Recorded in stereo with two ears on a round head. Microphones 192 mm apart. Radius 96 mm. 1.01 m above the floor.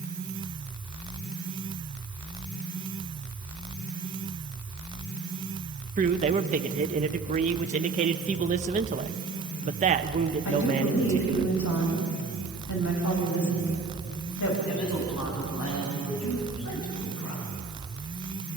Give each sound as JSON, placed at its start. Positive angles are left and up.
{"t": 6.0, "sound": "a man speaking", "side_deg": -35, "distance_m": 1.1}
{"t": 10.4, "sound": "a woman speaking", "side_deg": 65, "distance_m": 4.5}
{"t": 14.7, "sound": "a man speaking", "side_deg": 70, "distance_m": 9.0}